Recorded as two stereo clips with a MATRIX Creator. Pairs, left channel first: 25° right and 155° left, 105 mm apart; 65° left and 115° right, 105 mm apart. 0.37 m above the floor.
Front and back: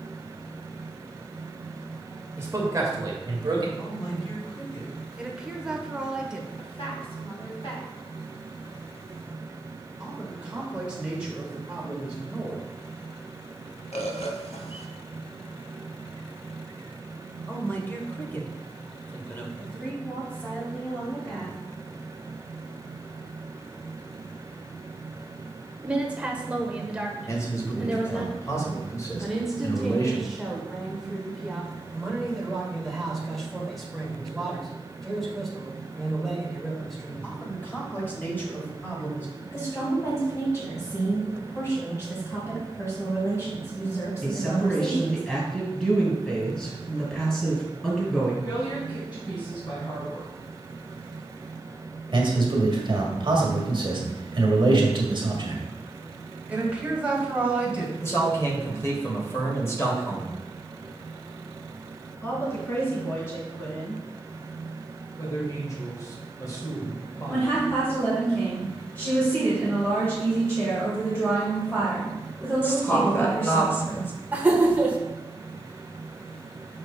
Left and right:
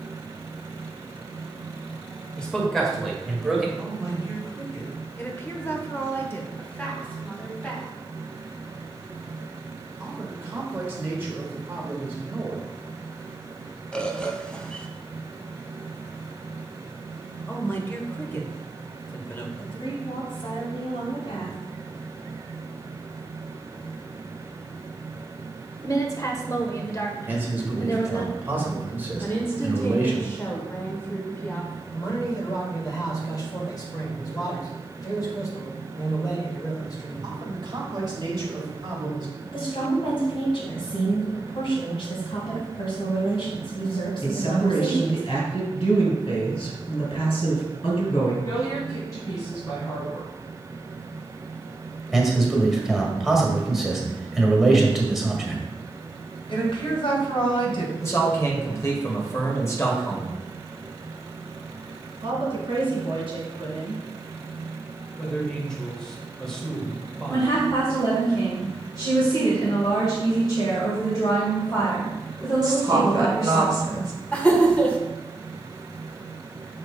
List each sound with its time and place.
2.4 s a man speaking: 135° left, 1.4 m; by 3.7 s 160° left, 1.7 m
3.8 s a man speaking: 60° right, 2.5 m
5.2 s a woman speaking: 85° left, 0.9 m
6.6 s a woman speaking: 5° right, 2.5 m
10.0 s a man speaking: 135° right, 1.0 m
13.9 s a bird: 15° right, 0.6 m
17.5 s a man speaking: 25° left, 1.0 m
19.6 s a woman speaking: 55° left, 2.5 m
25.8 s a woman speaking: 85° left, 1.0 m
27.3 s a man speaking: 55° right, 1.4 m
29.2 s a woman speaking: 75° left, 1.1 m
31.9 s a man speaking: 65° left, 1.9 m
37.2 s a man speaking: 85° right, 1.5 m
39.5 s a woman speaking: 35° left, 1.9 m
44.2 s a man speaking: 55° left, 3.5 m
48.4 s a woman speaking: 15° left, 2.5 m
52.1 s a man speaking: 160° left, 1.5 m
56.5 s a woman speaking: 85° left, 1.9 m
58.0 s a man speaking: 25° left, 1.6 m
62.2 s a woman speaking: 85° right, 2.5 m
65.2 s a man speaking: 10° right, 1.7 m
67.3 s a woman speaking: 40° left, 1.9 m
72.6 s a woman speaking: 80° right, 1.1 m
74.3 s laughter: 120° left, 1.1 m